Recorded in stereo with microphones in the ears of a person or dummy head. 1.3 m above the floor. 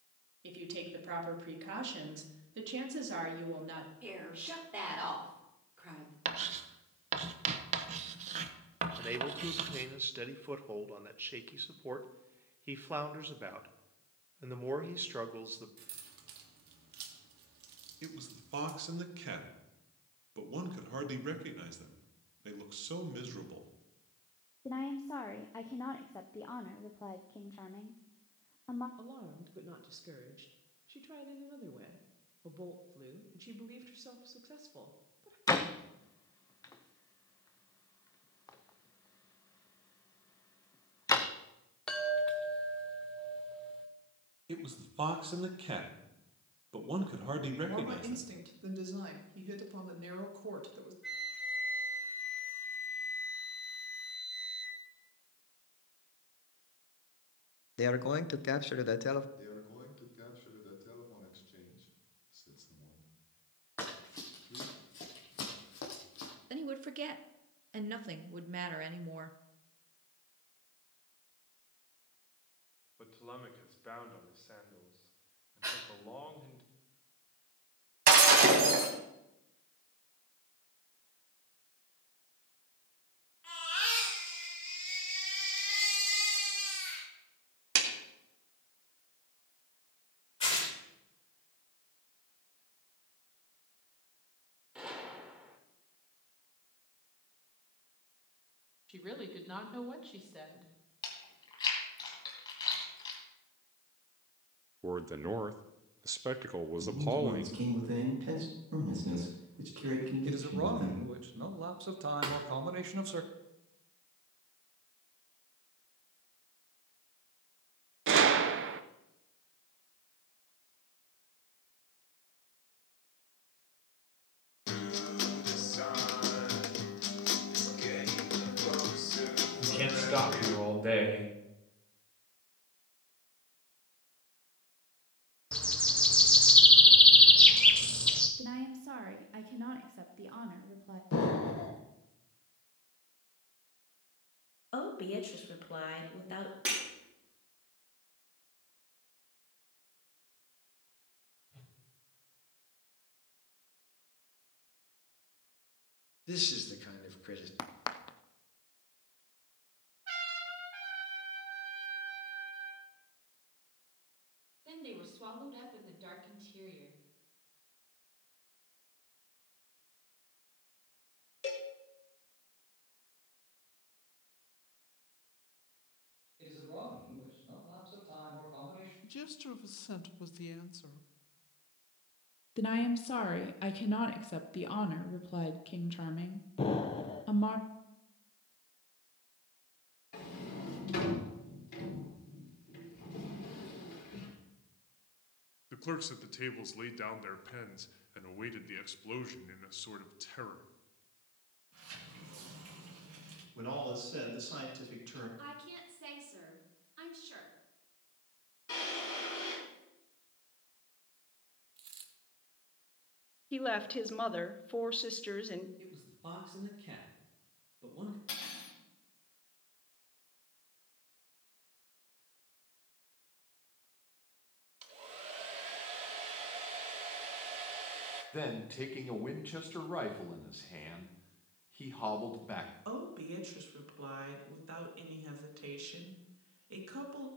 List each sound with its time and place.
0.4 s a woman speaking: 65° right (ahead or behind), 2.5 m
4.0 s a woman speaking: 10° right (ahead or behind), 4 m
6.2 s writing: 40° right (ahead or behind), 1.0 m
9.0 s a man speaking: 10° right (ahead or behind), 1.0 m
15.8 s keys jangling: 55° right (ahead or behind), 1.5 m
18.0 s a man speaking: 70° right (ahead or behind), 1.5 m
24.6 s a woman speaking: 15° left (ahead or behind), 0.6 m
29.0 s a woman speaking: 20° right (ahead or behind), 1.1 m
35.5 s a door slam: 15° left (ahead or behind), 0.8 m
41.9 s a chime: 10° left (ahead or behind), 1.3 m
44.5 s a man speaking: 30° right (ahead or behind), 1.2 m
47.6 s a woman speaking: 75° right (ahead or behind), 2.0 m
51.0 s a flute: centre (ahead or behind), 6 m
57.8 s a man speaking: 60° left (ahead or behind), 0.7 m
59.4 s a man speaking: 50° left (ahead or behind), 3.5 m
63.8 s running footsteps: 10° left (ahead or behind), 3 m; by 66.3 s 65° left (ahead or behind), 3 m
66.5 s a woman speaking: 45° right (ahead or behind), 0.7 m
73.0 s a man speaking: 5° left (ahead or behind), 1.7 m
75.6 s breathing: 10° right (ahead or behind), 1.5 m
78.1 s breaking glass: 45° right (ahead or behind), 2.5 m
83.4 s a baby crying: 5° left (ahead or behind), 7.5 m
87.8 s a clap: 80° right, 1.7 m
90.4 s tearing paper: 30° left (ahead or behind), 3.5 m
94.8 s a gunshot: centre (ahead or behind), 1.4 m
98.9 s a woman speaking: 5° right (ahead or behind), 1.8 m
101.0 s chewing: 25° left (ahead or behind), 3 m
104.8 s a man speaking: 20° right (ahead or behind), 0.5 m
106.8 s a man speaking: 80° right, 2.5 m
110.3 s a man speaking: 65° right (ahead or behind), 1.2 m
112.2 s a thud: 25° right (ahead or behind), 1.3 m
118.1 s a gunshot: 60° right (ahead or behind), 0.7 m
124.7 s a guitar: 60° left (ahead or behind), 0.5 m
129.6 s a man speaking: 5° right (ahead or behind), 3.5 m
135.5 s a bird: 5° left (ahead or behind), 0.7 m
138.4 s a woman speaking: 55° right (ahead or behind), 0.8 m
141.1 s an explosion: 75° left (ahead or behind), 1.6 m
144.7 s a woman speaking: 45° left (ahead or behind), 1.9 m
146.7 s breaking glass: 10° right (ahead or behind), 7.5 m
151.5 s a whoosh: 5° left (ahead or behind), 2 m
156.3 s a man speaking: 65° left (ahead or behind), 1.6 m
157.6 s a crack: 20° left (ahead or behind), 0.6 m
160.1 s a trumpet: 70° right (ahead or behind), 3 m
164.7 s a woman speaking: 30° right (ahead or behind), 6 m
171.4 s a cowbell: 30° left (ahead or behind), 1.9 m
176.4 s a man speaking: 35° right (ahead or behind), 7 m
179.0 s a woman speaking: 80° left, 0.8 m
182.6 s a woman speaking: 30° left (ahead or behind), 0.6 m
186.6 s an explosion: 25° left (ahead or behind), 0.6 m
190.1 s a sliding door: 50° left (ahead or behind), 4 m
195.7 s a man speaking: 50° left (ahead or behind), 0.9 m
201.7 s a sliding door: 80° right, 2.5 m
203.6 s a man speaking: 75° right (ahead or behind), 2.5 m
205.4 s a woman speaking: 75° right (ahead or behind), 4 m
208.7 s a drawer: 20° left (ahead or behind), 7 m
211.8 s a dropped coin: 25° right (ahead or behind), 1.0 m
213.5 s a woman speaking: 10° left (ahead or behind), 0.8 m
215.8 s a man speaking: 35° right (ahead or behind), 1.8 m
218.3 s cutlery clinking: 65° left (ahead or behind), 3.5 m
224.8 s a hair dryer: 35° right (ahead or behind), 1.6 m
228.3 s a man speaking: 10° left (ahead or behind), 1.3 m
232.8 s a woman speaking: 75° right (ahead or behind), 2 m